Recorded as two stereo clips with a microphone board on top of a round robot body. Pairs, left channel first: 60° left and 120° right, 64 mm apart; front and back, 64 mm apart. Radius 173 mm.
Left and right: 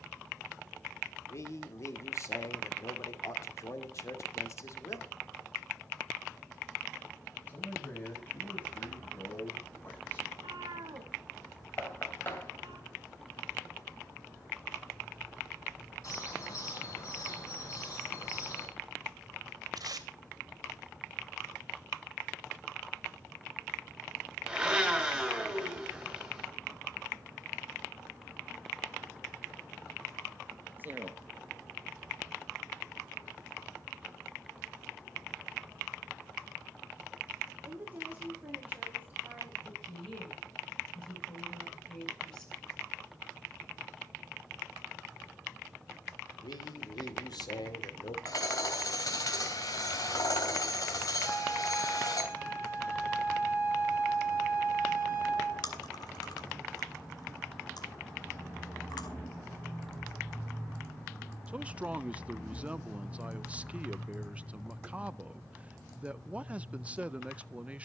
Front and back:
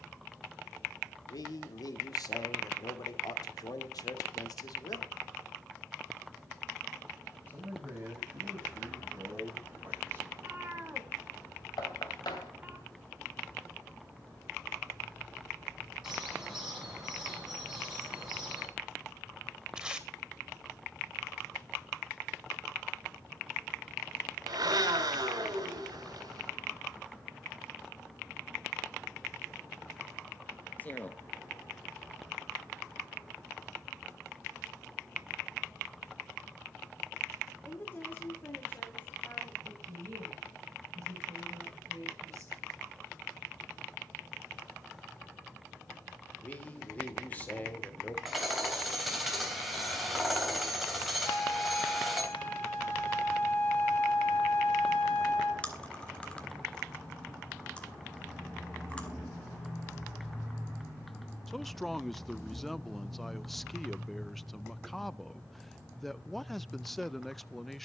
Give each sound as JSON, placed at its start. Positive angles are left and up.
{"t": 1.3, "sound": "a man speaking", "azimuth_deg": 20, "distance_m": 2.5}
{"t": 7.4, "sound": "a man speaking", "azimuth_deg": 120, "distance_m": 6.5}
{"t": 10.3, "sound": "a cat meowing", "azimuth_deg": -120, "distance_m": 1.0}
{"t": 11.8, "sound": "knocking", "azimuth_deg": 5, "distance_m": 3.0}
{"t": 16.0, "sound": "a bird", "azimuth_deg": 100, "distance_m": 8.0}
{"t": 19.8, "sound": "tape being pulled", "azimuth_deg": -100, "distance_m": 2.5}
{"t": 24.5, "sound": "a blender", "azimuth_deg": 160, "distance_m": 3.0}
{"t": 30.8, "sound": "a man speaking", "azimuth_deg": -60, "distance_m": 1.3}
{"t": 37.6, "sound": "a woman speaking", "azimuth_deg": -55, "distance_m": 3.5}
{"t": 39.6, "sound": "a woman speaking", "azimuth_deg": 135, "distance_m": 8.0}
{"t": 46.4, "sound": "a man speaking", "azimuth_deg": 70, "distance_m": 2.5}
{"t": 48.2, "sound": "hammering", "azimuth_deg": 90, "distance_m": 3.0}
{"t": 51.2, "sound": "a flute", "azimuth_deg": -50, "distance_m": 7.0}
{"t": 55.6, "sound": "chewing", "azimuth_deg": 75, "distance_m": 1.6}
{"t": 61.5, "sound": "a man speaking", "azimuth_deg": -85, "distance_m": 0.7}